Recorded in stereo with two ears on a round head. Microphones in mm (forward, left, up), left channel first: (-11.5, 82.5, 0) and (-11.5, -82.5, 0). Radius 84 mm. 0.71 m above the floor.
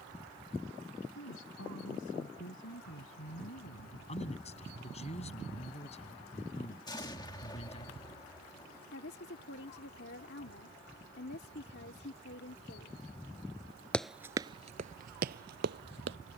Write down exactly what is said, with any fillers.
On the next day, the Jews may never return. Now this was according to the prayer of Alma, and this because he prayed in faith.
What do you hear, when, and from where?
1.1 s a woman speaking: 80° left
4.1 s a man speaking: 35° left (ahead or behind)
6.9 s an explosion: 25° left (ahead or behind)
8.9 s a woman speaking: 65° left (ahead or behind)
13.9 s running footsteps: 5° left (ahead or behind); by 16.2 s 65° right (ahead or behind)